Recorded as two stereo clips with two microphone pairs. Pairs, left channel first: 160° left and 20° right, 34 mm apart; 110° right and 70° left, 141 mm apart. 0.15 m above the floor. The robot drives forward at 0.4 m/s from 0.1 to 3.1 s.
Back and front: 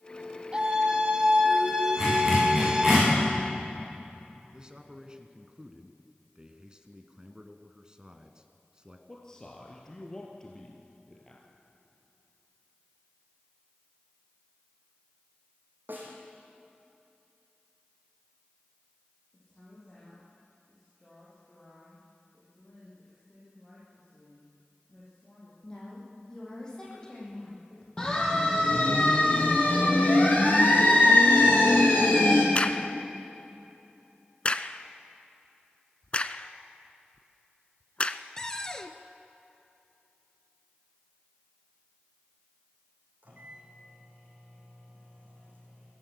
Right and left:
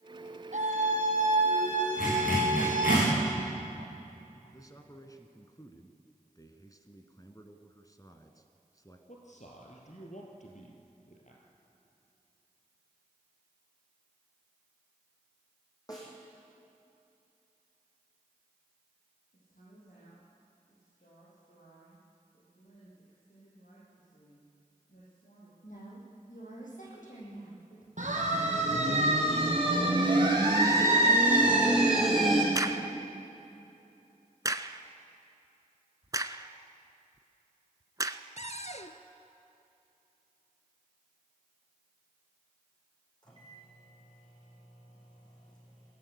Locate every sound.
0.5 s a scream: 45° left, 6 m; by 3.0 s 55° left, 5 m
2.0 s a zipper: 105° right, 9.5 m
4.5 s a man speaking: 65° right, 1.6 m
9.1 s a man speaking: 125° right, 3 m
15.9 s a snare drum: 45° right, 5 m
19.3 s a woman speaking: 115° right, 7 m
25.6 s a woman speaking: 125° right, 7 m
28.0 s a siren: 95° left, 5.5 m; by 32.5 s 165° left, 5.5 m
32.5 s a crack: 120° left, 0.7 m
38.4 s a cupboard door: 130° right, 1.1 m
43.2 s a microwave: 50° right, 6 m